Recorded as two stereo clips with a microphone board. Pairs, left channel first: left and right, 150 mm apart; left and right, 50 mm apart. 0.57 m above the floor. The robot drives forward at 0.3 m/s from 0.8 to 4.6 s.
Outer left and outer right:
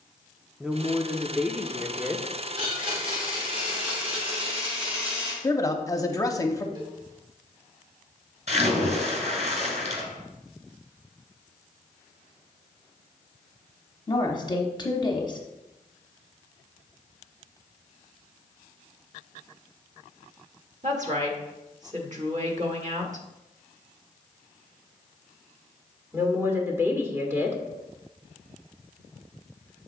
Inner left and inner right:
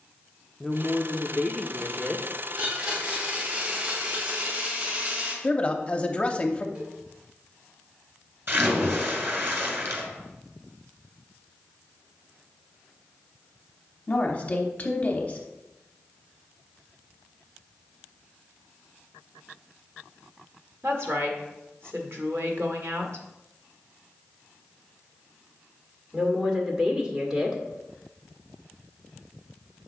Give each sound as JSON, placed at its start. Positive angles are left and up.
{"t": 0.6, "sound": "a woman speaking", "side_deg": -5, "distance_m": 0.8}
{"t": 2.6, "sound": "a blender", "side_deg": -35, "distance_m": 3.5}
{"t": 5.4, "sound": "a man speaking", "side_deg": 20, "distance_m": 0.7}
{"t": 6.8, "sound": "a cowbell", "side_deg": -30, "distance_m": 2.5}
{"t": 8.5, "sound": "a splash", "side_deg": -50, "distance_m": 1.8}
{"t": 14.1, "sound": "a woman speaking", "side_deg": 30, "distance_m": 1.0}
{"t": 20.8, "sound": "a woman speaking", "side_deg": -55, "distance_m": 1.5}
{"t": 26.1, "sound": "a woman speaking", "side_deg": -20, "distance_m": 1.5}